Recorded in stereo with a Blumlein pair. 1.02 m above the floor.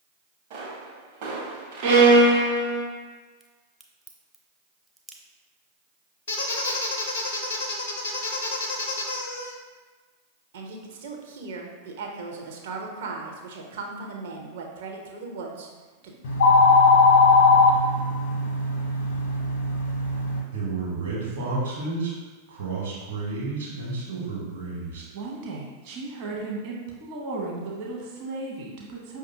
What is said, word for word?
And he could still hear the echoes of the startled cries which had come from the men who had threaded through the woods to... There were red foxes, cross grays, and silver grays. One day she heard him imploring the little slavey to put some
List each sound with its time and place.
0.5 s a pop: 55° right, 1.0 m
1.8 s a violin: 55° right, 1.2 m
3.4 s a crack: 10° right, 0.5 m
6.3 s a squeak: 65° left, 0.6 m
10.5 s a woman speaking: 60° right, 0.7 m
16.2 s a phone ringing: 55° left, 0.7 m
20.5 s a man speaking: 60° right, 1.4 m
25.1 s a woman speaking: 40° right, 0.9 m